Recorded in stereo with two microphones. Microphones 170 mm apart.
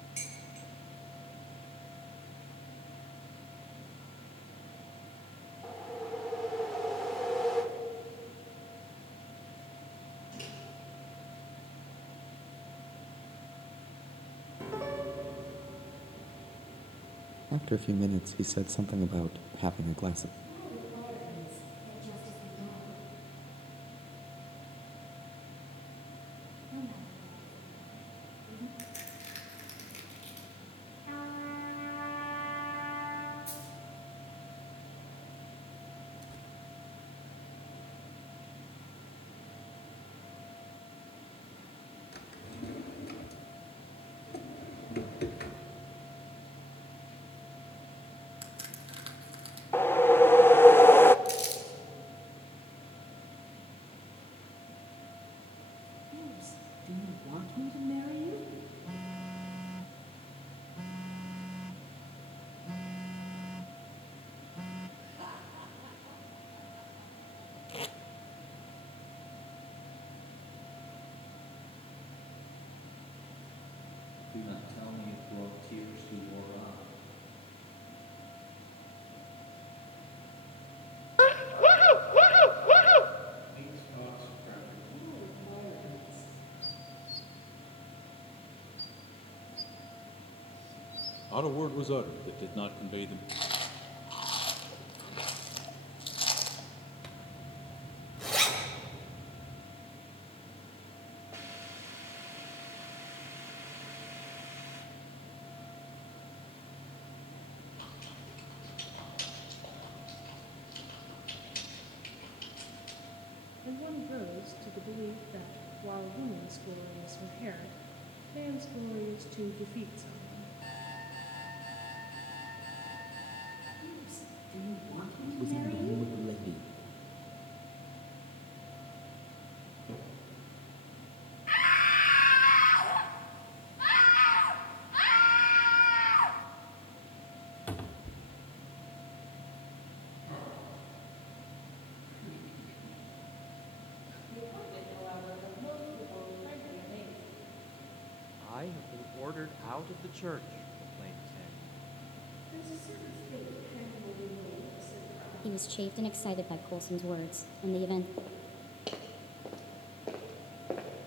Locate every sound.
0.2 s dishes clattering: 40° left (ahead or behind), 2.5 m
5.6 s a whoosh: centre (ahead or behind), 1.7 m
10.3 s a microwave: 50° left (ahead or behind), 4 m
14.6 s a piano: 15° right (ahead or behind), 0.9 m
17.5 s a man speaking: 35° right (ahead or behind), 0.5 m
20.4 s a woman speaking: 50° left (ahead or behind), 9 m
26.7 s a woman speaking: 35° right (ahead or behind), 2 m
28.8 s a crack: 45° left (ahead or behind), 3.5 m
31.0 s a trumpet: 45° left (ahead or behind), 4.5 m
33.5 s a dropped coin: 65° left (ahead or behind), 4 m
36.2 s tearing paper: 25° right (ahead or behind), 1.5 m
42.1 s a drawer: 70° left (ahead or behind), 1.3 m
48.4 s a crack: 35° right (ahead or behind), 1.7 m
49.7 s a whoosh: 15° left (ahead or behind), 0.5 m
51.2 s crumpling: 80° left, 2.5 m
56.1 s a woman speaking: 35° right (ahead or behind), 1.6 m
58.9 s a phone buzzing: 5° right (ahead or behind), 0.5 m
65.0 s laughter: 40° right (ahead or behind), 2 m
67.7 s tape being pulled: 35° left (ahead or behind), 0.6 m
74.3 s a man speaking: 75° left (ahead or behind), 2.5 m
81.2 s a scream: 50° left (ahead or behind), 0.5 m
83.5 s a man speaking: 60° left (ahead or behind), 5.5 m
84.8 s a woman speaking: 45° left (ahead or behind), 3 m
86.6 s dishes clattering: 40° right (ahead or behind), 1.4 m
91.3 s a man speaking: 35° left (ahead or behind), 0.9 m
93.3 s chewing: 30° left (ahead or behind), 1.1 m
97.0 s a zipper: 5° left (ahead or behind), 3 m
101.3 s a hiss: 15° right (ahead or behind), 2.5 m
107.6 s chewing: 60° left (ahead or behind), 3.5 m
113.7 s a woman speaking: 60° right (ahead or behind), 1.1 m
120.6 s an alarm clock: 55° left (ahead or behind), 5.5 m
123.8 s a woman speaking: 55° left (ahead or behind), 4 m
125.2 s a man speaking: 30° right (ahead or behind), 1.2 m
129.6 s a cupboard door: 35° left (ahead or behind), 5.5 m
131.5 s a scream: 55° left (ahead or behind), 0.6 m
137.7 s a cupboard door: 10° left (ahead or behind), 0.7 m
140.2 s laughter: 65° left (ahead or behind), 8 m
144.3 s a woman speaking: 30° left (ahead or behind), 6.5 m
148.4 s a man speaking: 5° right (ahead or behind), 0.9 m
152.5 s a woman speaking: 45° left (ahead or behind), 8.5 m
155.4 s a woman speaking: 30° left (ahead or behind), 0.7 m
158.2 s footsteps: 15° right (ahead or behind), 1.9 m; by 161.1 s 10° left (ahead or behind), 3.5 m